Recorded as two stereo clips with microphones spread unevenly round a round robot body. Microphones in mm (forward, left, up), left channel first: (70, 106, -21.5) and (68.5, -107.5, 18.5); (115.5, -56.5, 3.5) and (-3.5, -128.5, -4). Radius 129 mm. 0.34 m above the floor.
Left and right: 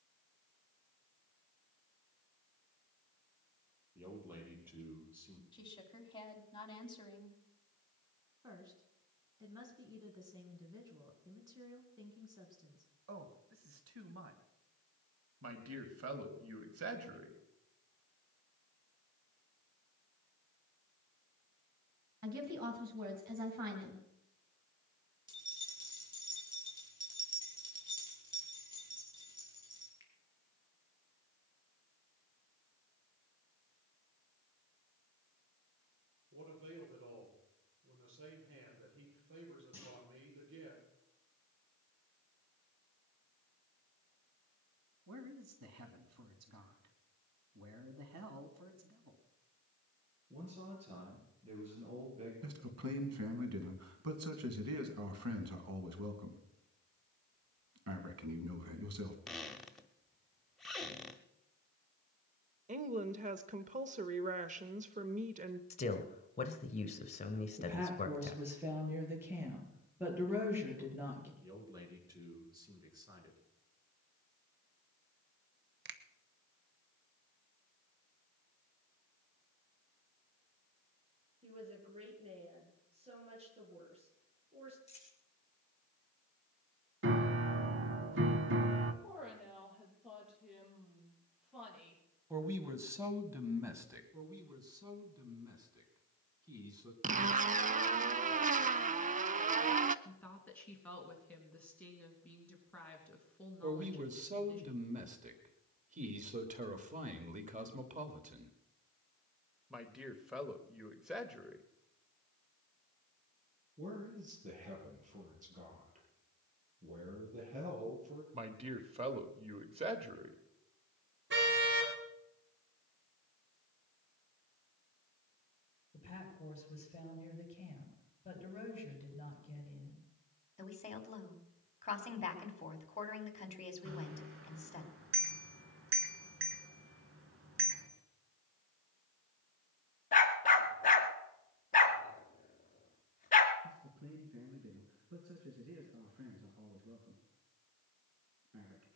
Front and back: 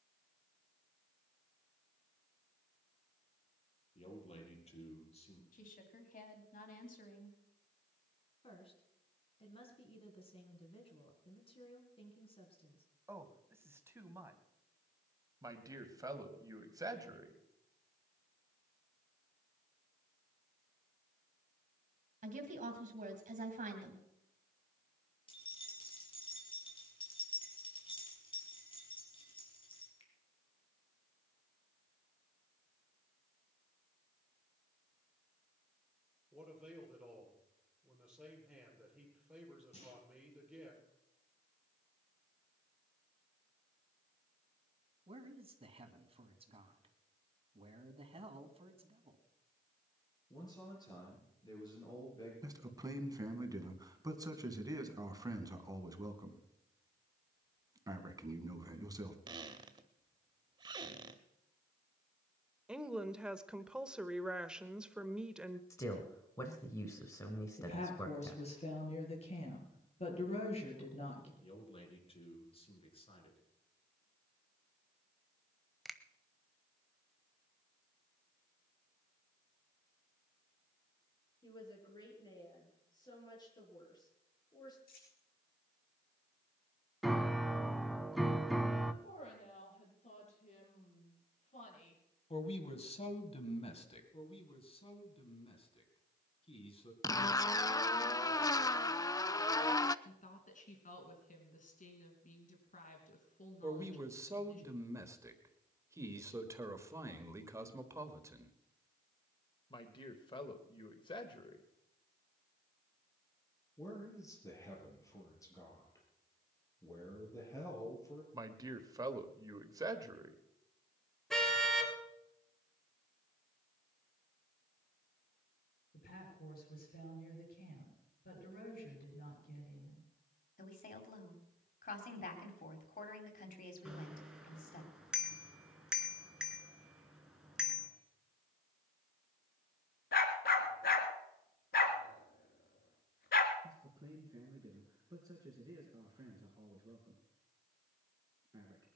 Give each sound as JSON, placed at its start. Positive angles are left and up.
{"t": 4.0, "sound": "a man speaking", "azimuth_deg": -10, "distance_m": 7.0}
{"t": 5.5, "sound": "a woman speaking", "azimuth_deg": 30, "distance_m": 3.0}
{"t": 8.4, "sound": "a woman speaking", "azimuth_deg": -15, "distance_m": 4.0}
{"t": 13.1, "sound": "a man speaking", "azimuth_deg": -80, "distance_m": 2.5}
{"t": 15.4, "sound": "a man speaking", "azimuth_deg": -90, "distance_m": 2.0}
{"t": 22.2, "sound": "a woman speaking", "azimuth_deg": -150, "distance_m": 2.5}
{"t": 25.3, "sound": "keys jangling", "azimuth_deg": -20, "distance_m": 5.0}
{"t": 30.0, "sound": "a finger snap", "azimuth_deg": -15, "distance_m": 5.0}
{"t": 36.3, "sound": "a man speaking", "azimuth_deg": -65, "distance_m": 8.0}
{"t": 39.7, "sound": "a clunk", "azimuth_deg": -10, "distance_m": 9.0}
{"t": 45.1, "sound": "a man speaking", "azimuth_deg": -105, "distance_m": 2.5}
{"t": 50.3, "sound": "a man speaking", "azimuth_deg": -30, "distance_m": 7.5}
{"t": 52.4, "sound": "a man speaking", "azimuth_deg": -85, "distance_m": 2.5}
{"t": 59.3, "sound": "a squeak", "azimuth_deg": 165, "distance_m": 0.7}
{"t": 62.7, "sound": "a woman speaking", "azimuth_deg": -80, "distance_m": 0.8}
{"t": 65.7, "sound": "a man speaking", "azimuth_deg": 95, "distance_m": 1.6}
{"t": 67.6, "sound": "a woman speaking", "azimuth_deg": -10, "distance_m": 7.0}
{"t": 71.4, "sound": "a man speaking", "azimuth_deg": -15, "distance_m": 5.0}
{"t": 75.8, "sound": "a finger snap", "azimuth_deg": -60, "distance_m": 1.2}
{"t": 81.4, "sound": "a woman speaking", "azimuth_deg": -30, "distance_m": 8.5}
{"t": 84.9, "sound": "a dropped coin", "azimuth_deg": 30, "distance_m": 7.0}
{"t": 87.0, "sound": "a piano", "azimuth_deg": -60, "distance_m": 1.1}
{"t": 89.0, "sound": "a woman speaking", "azimuth_deg": -5, "distance_m": 7.5}
{"t": 92.3, "sound": "a man speaking", "azimuth_deg": -10, "distance_m": 1.9}
{"t": 94.1, "sound": "a man speaking", "azimuth_deg": -15, "distance_m": 3.5}
{"t": 97.0, "sound": "a zipper", "azimuth_deg": -35, "distance_m": 0.6}
{"t": 100.0, "sound": "a woman speaking", "azimuth_deg": 10, "distance_m": 3.5}
{"t": 103.6, "sound": "a man speaking", "azimuth_deg": -125, "distance_m": 1.4}
{"t": 109.7, "sound": "a man speaking", "azimuth_deg": 10, "distance_m": 1.2}
{"t": 113.8, "sound": "a man speaking", "azimuth_deg": -35, "distance_m": 6.5}
{"t": 118.3, "sound": "a man speaking", "azimuth_deg": -145, "distance_m": 1.0}
{"t": 121.3, "sound": "a car horn", "azimuth_deg": -55, "distance_m": 4.0}
{"t": 125.9, "sound": "a woman speaking", "azimuth_deg": 35, "distance_m": 7.5}
{"t": 130.6, "sound": "a woman speaking", "azimuth_deg": 45, "distance_m": 2.5}
{"t": 133.8, "sound": "a bicycle bell", "azimuth_deg": -65, "distance_m": 3.5}
{"t": 140.1, "sound": "a dog barking", "azimuth_deg": 35, "distance_m": 1.7}
{"t": 143.6, "sound": "a man speaking", "azimuth_deg": -85, "distance_m": 4.0}